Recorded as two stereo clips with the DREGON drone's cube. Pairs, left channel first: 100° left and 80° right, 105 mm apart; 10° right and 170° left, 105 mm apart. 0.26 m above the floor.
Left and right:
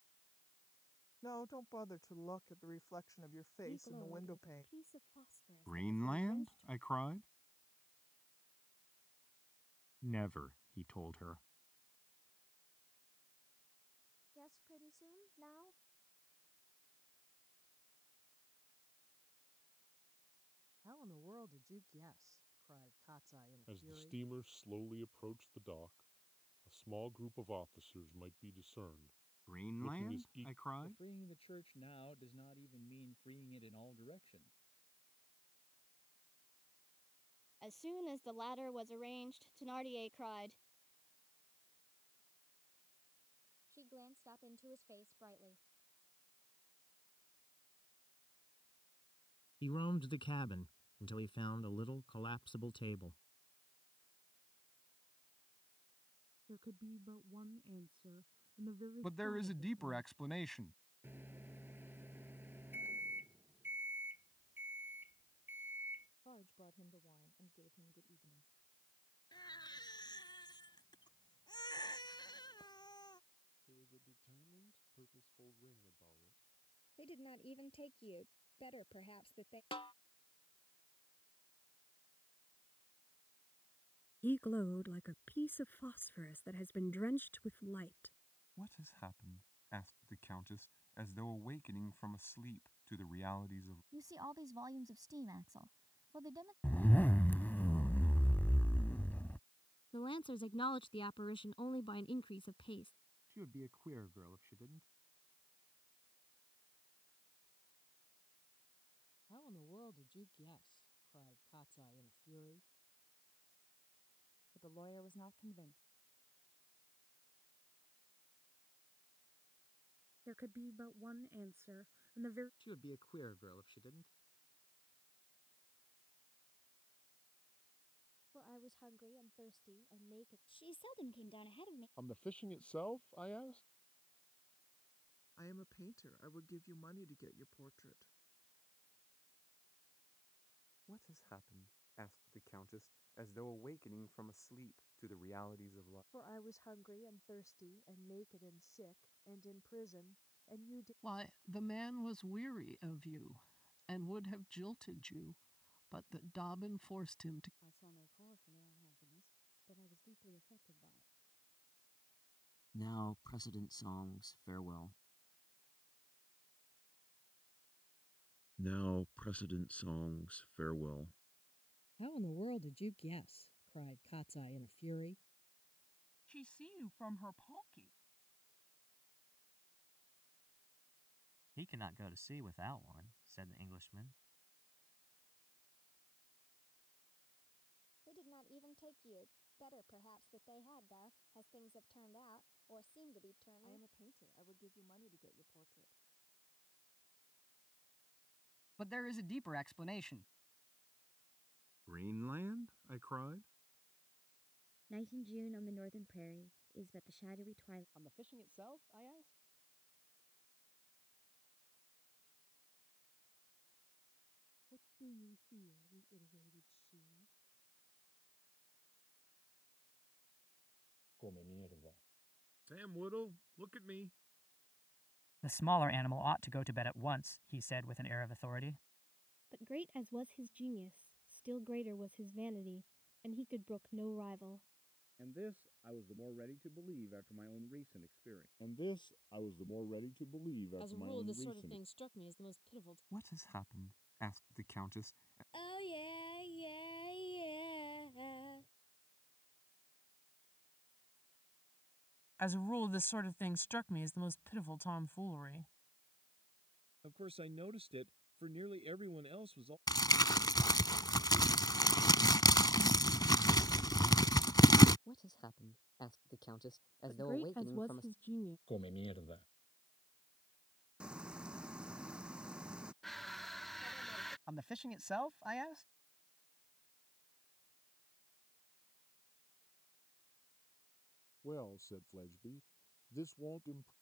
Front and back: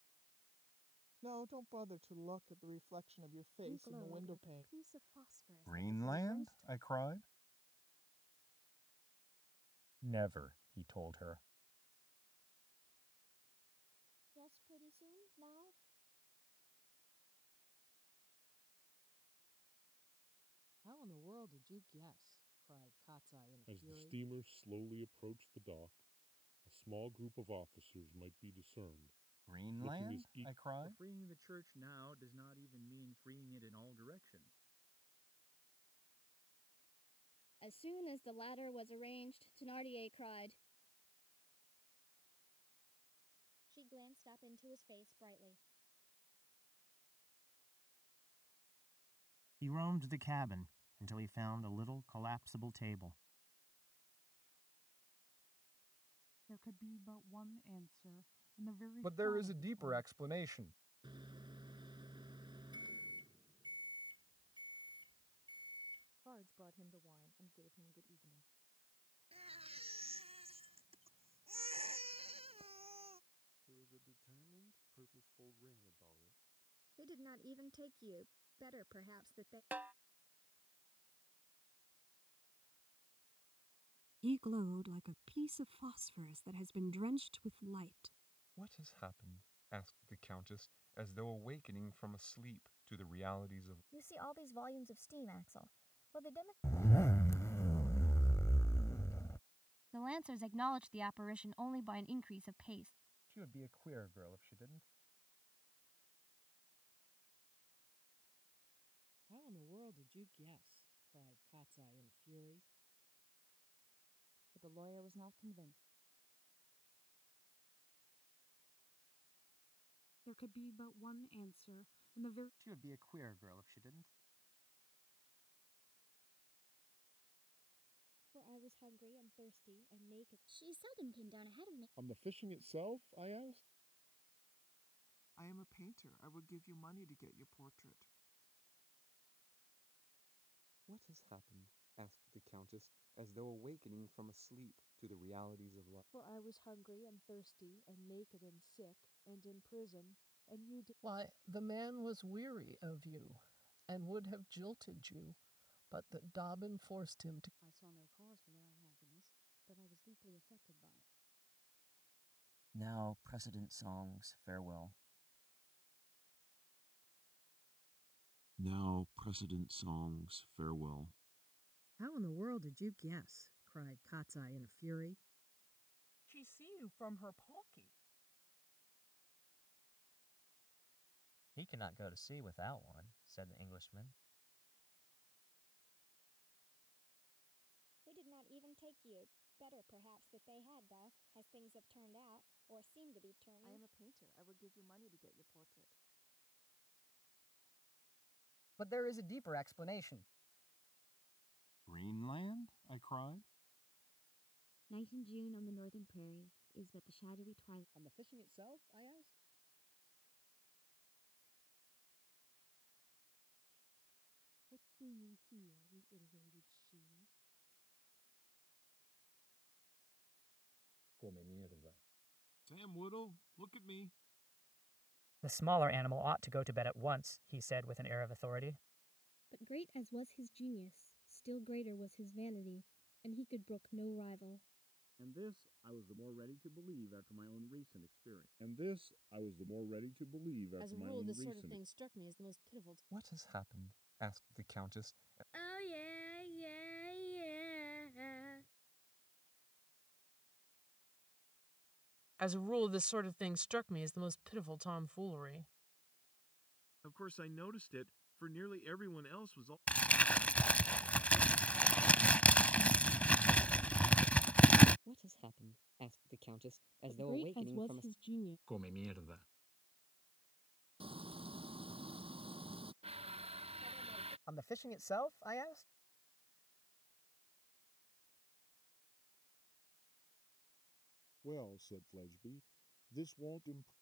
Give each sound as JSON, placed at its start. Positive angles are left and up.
{"t": 1.2, "sound": "a woman speaking", "azimuth_deg": 155}
{"t": 3.6, "sound": "a woman speaking", "azimuth_deg": 115}
{"t": 5.7, "sound": "a man speaking", "azimuth_deg": 25}
{"t": 10.0, "sound": "a man speaking", "azimuth_deg": 175}
{"t": 14.3, "sound": "a woman speaking", "azimuth_deg": -170}
{"t": 20.8, "sound": "a woman speaking", "azimuth_deg": -140}
{"t": 23.7, "sound": "a man speaking", "azimuth_deg": -165}
{"t": 29.5, "sound": "a man speaking", "azimuth_deg": 175}
{"t": 30.8, "sound": "a man speaking", "azimuth_deg": 115}
{"t": 37.6, "sound": "a woman speaking", "azimuth_deg": 10}
{"t": 43.7, "sound": "a woman speaking", "azimuth_deg": -140}
{"t": 49.6, "sound": "a man speaking", "azimuth_deg": 115}
{"t": 56.5, "sound": "a woman speaking", "azimuth_deg": -95}
{"t": 59.0, "sound": "a man speaking", "azimuth_deg": -175}
{"t": 61.0, "sound": "a microwave", "azimuth_deg": -150}
{"t": 66.2, "sound": "a woman speaking", "azimuth_deg": 100}
{"t": 69.3, "sound": "a baby crying", "azimuth_deg": 150}
{"t": 73.7, "sound": "a man speaking", "azimuth_deg": 110}
{"t": 77.0, "sound": "a woman speaking", "azimuth_deg": 125}
{"t": 79.7, "sound": "a snare drum", "azimuth_deg": 100}
{"t": 84.2, "sound": "a woman speaking", "azimuth_deg": 170}
{"t": 88.6, "sound": "a man speaking", "azimuth_deg": 60}
{"t": 93.9, "sound": "a woman speaking", "azimuth_deg": -65}
{"t": 96.6, "sound": "a zipper", "azimuth_deg": 35}
{"t": 99.9, "sound": "a woman speaking", "azimuth_deg": 90}
{"t": 103.3, "sound": "a man speaking", "azimuth_deg": -130}
{"t": 109.3, "sound": "a woman speaking", "azimuth_deg": 140}
{"t": 114.5, "sound": "a woman speaking", "azimuth_deg": 140}
{"t": 120.3, "sound": "a woman speaking", "azimuth_deg": -15}
{"t": 122.6, "sound": "a man speaking", "azimuth_deg": 120}
{"t": 128.3, "sound": "a woman speaking", "azimuth_deg": -170}
{"t": 130.5, "sound": "a woman speaking", "azimuth_deg": 130}
{"t": 132.0, "sound": "a man speaking", "azimuth_deg": 180}
{"t": 135.4, "sound": "a woman speaking", "azimuth_deg": 45}
{"t": 140.9, "sound": "a man speaking", "azimuth_deg": 160}
{"t": 146.1, "sound": "a woman speaking", "azimuth_deg": 40}
{"t": 151.0, "sound": "a woman speaking", "azimuth_deg": 180}
{"t": 157.6, "sound": "a woman speaking", "azimuth_deg": 115}
{"t": 162.7, "sound": "a man speaking", "azimuth_deg": 125}
{"t": 168.6, "sound": "a man speaking", "azimuth_deg": 175}
{"t": 172.0, "sound": "a woman speaking", "azimuth_deg": 110}
{"t": 176.3, "sound": "a woman speaking", "azimuth_deg": 30}
{"t": 181.6, "sound": "a man speaking", "azimuth_deg": -35}
{"t": 188.1, "sound": "a woman speaking", "azimuth_deg": 135}
{"t": 193.6, "sound": "a woman speaking", "azimuth_deg": 80}
{"t": 198.8, "sound": "a man speaking", "azimuth_deg": 20}
{"t": 201.9, "sound": "a man speaking", "azimuth_deg": -15}
{"t": 204.9, "sound": "a woman speaking", "azimuth_deg": 10}
{"t": 207.9, "sound": "a man speaking", "azimuth_deg": -155}
{"t": 214.7, "sound": "a woman speaking", "azimuth_deg": 115}
{"t": 221.2, "sound": "a man speaking", "azimuth_deg": 125}
{"t": 222.7, "sound": "a man speaking", "azimuth_deg": -5}
{"t": 225.4, "sound": "a man speaking", "azimuth_deg": 140}
{"t": 229.5, "sound": "a woman speaking", "azimuth_deg": -5}
{"t": 235.2, "sound": "a man speaking", "azimuth_deg": -150}
{"t": 238.6, "sound": "a man speaking", "azimuth_deg": 140}
{"t": 240.8, "sound": "a woman speaking", "azimuth_deg": 125}
{"t": 243.1, "sound": "a man speaking", "azimuth_deg": 150}
{"t": 245.5, "sound": "singing", "azimuth_deg": 65}
{"t": 252.4, "sound": "a woman speaking", "azimuth_deg": 105}
{"t": 257.0, "sound": "a man speaking", "azimuth_deg": -90}
{"t": 259.9, "sound": "crumpling", "azimuth_deg": 65}
{"t": 265.1, "sound": "a man speaking", "azimuth_deg": 150}
{"t": 267.1, "sound": "a woman speaking", "azimuth_deg": 30}
{"t": 268.7, "sound": "a man speaking", "azimuth_deg": 85}
{"t": 271.0, "sound": "frying", "azimuth_deg": -160}
{"t": 273.0, "sound": "crushing", "azimuth_deg": -170}
{"t": 274.5, "sound": "a man speaking", "azimuth_deg": 0}
{"t": 281.4, "sound": "a man speaking", "azimuth_deg": 40}